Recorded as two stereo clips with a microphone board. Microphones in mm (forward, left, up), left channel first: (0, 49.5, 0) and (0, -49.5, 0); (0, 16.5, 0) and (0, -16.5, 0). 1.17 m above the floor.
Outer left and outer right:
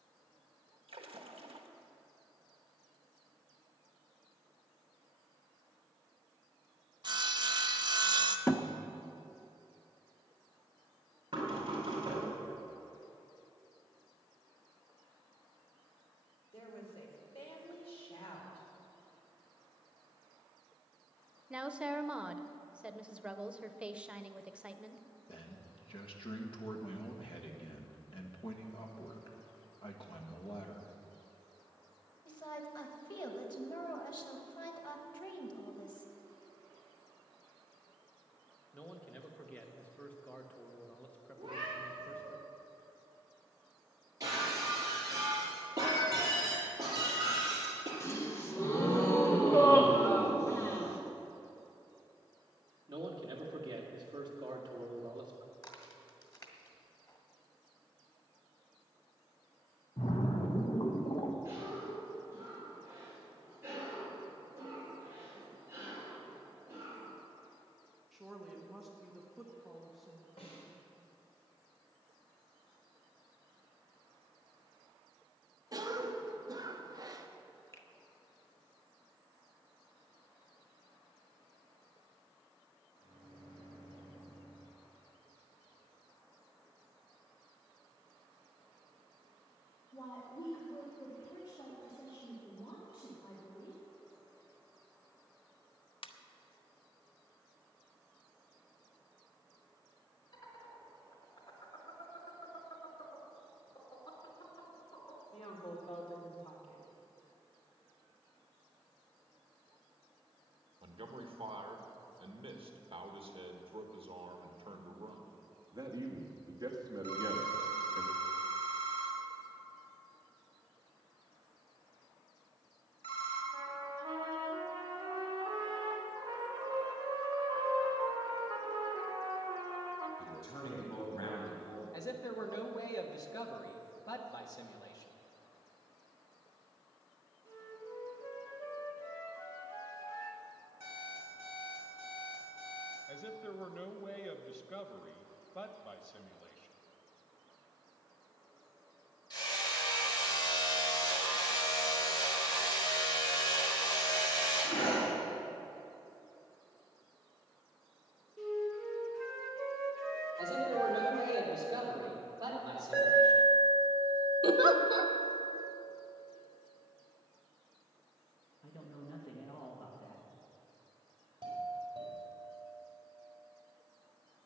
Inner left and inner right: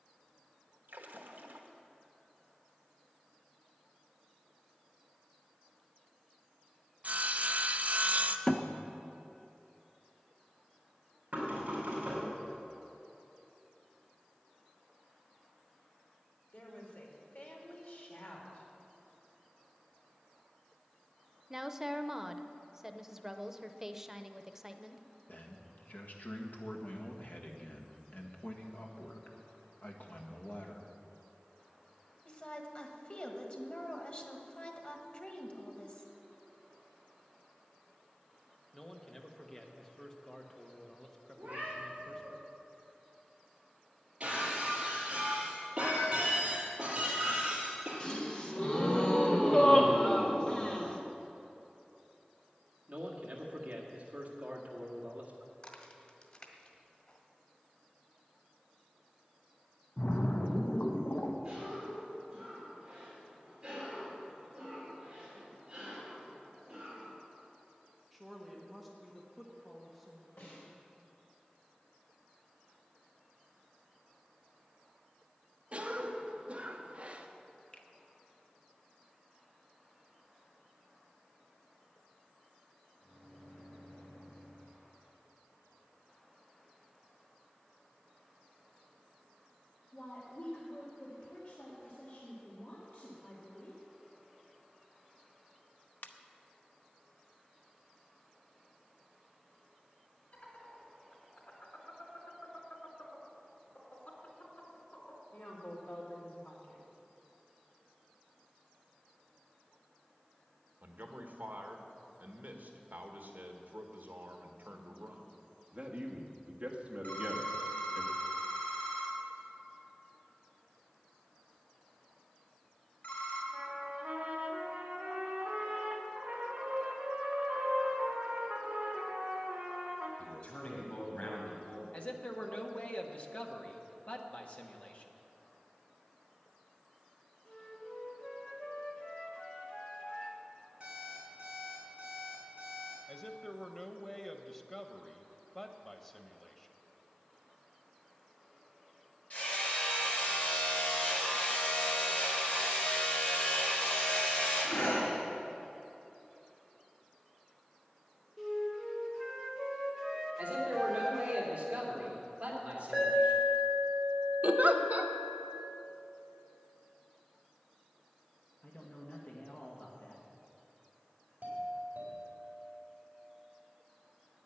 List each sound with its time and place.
0.9 s a splash: 70° right (ahead or behind), 1.3 m
7.0 s sawing: 50° right (ahead or behind), 0.5 m
8.5 s a thud: 30° left (ahead or behind), 0.8 m
11.3 s knocking: 50° right (ahead or behind), 4.5 m
16.5 s a woman speaking: 70° left (ahead or behind), 3 m
21.5 s a woman speaking: 10° right (ahead or behind), 0.7 m
25.3 s a man speaking: 60° left (ahead or behind), 1.6 m
32.2 s a woman speaking: 45° left (ahead or behind), 1.6 m
38.7 s a man speaking: 15° left (ahead or behind), 1.4 m
41.4 s a cat meowing: 50° right (ahead or behind), 4 m
44.2 s breaking glass: 35° right (ahead or behind), 4.5 m
48.0 s a gasp: 30° left (ahead or behind), 1.5 m
52.9 s a man speaking: 45° right (ahead or behind), 1.9 m
55.5 s a crack: 40° left (ahead or behind), 1.7 m
60.0 s a splash: 70° left (ahead or behind), 1.1 m
61.4 s a cough: 25° right (ahead or behind), 4.5 m
68.1 s a woman speaking: centre (ahead or behind), 1.4 m
70.4 s a snare drum: 75° left (ahead or behind), 4 m
75.7 s a cough: 40° right (ahead or behind), 0.8 m
77.7 s a finger snap: 30° left (ahead or behind), 0.9 m
83.0 s a microwave: 60° left (ahead or behind), 5 m
89.9 s a woman speaking: 45° left (ahead or behind), 2 m
96.0 s a ringtone: 65° left (ahead or behind), 0.7 m
100.3 s laughter: 60° left (ahead or behind), 4 m
105.3 s a woman speaking: 80° left, 3.5 m
110.8 s a man speaking: 65° right (ahead or behind), 1.4 m
115.7 s a man speaking: 40° right (ahead or behind), 1.5 m
117.0 s a phone ringing: 75° left (ahead or behind), 2.5 m
123.5 s a trumpet: 45° right (ahead or behind), 2.5 m
130.2 s a man speaking: 60° left (ahead or behind), 2.5 m
131.9 s a man speaking: 40° left (ahead or behind), 1.3 m
137.4 s a flute: 30° left (ahead or behind), 2.0 m
140.8 s an alarm clock: 25° right (ahead or behind), 5 m
143.1 s a man speaking: 20° left (ahead or behind), 0.8 m
149.3 s hammering: 50° left (ahead or behind), 2.5 m
154.6 s breathing: 75° left (ahead or behind), 4 m
158.4 s a flute: 5° left (ahead or behind), 1.7 m
160.4 s a man speaking: 45° right (ahead or behind), 3 m
162.9 s an alarm: 10° right (ahead or behind), 4 m
164.4 s a giggle: 55° right (ahead or behind), 0.7 m
168.6 s a man speaking: 60° left (ahead or behind), 1.8 m
171.4 s a doorbell: 55° right (ahead or behind), 4 m